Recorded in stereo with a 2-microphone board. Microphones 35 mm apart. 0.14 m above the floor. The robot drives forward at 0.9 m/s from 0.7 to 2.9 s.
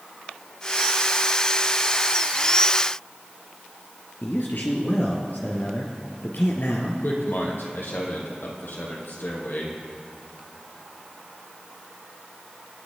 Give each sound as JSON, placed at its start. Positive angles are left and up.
{"t": 4.2, "sound": "a man speaking", "side_deg": 60, "distance_m": 2.5}
{"t": 7.0, "sound": "a man speaking", "side_deg": 70, "distance_m": 4.5}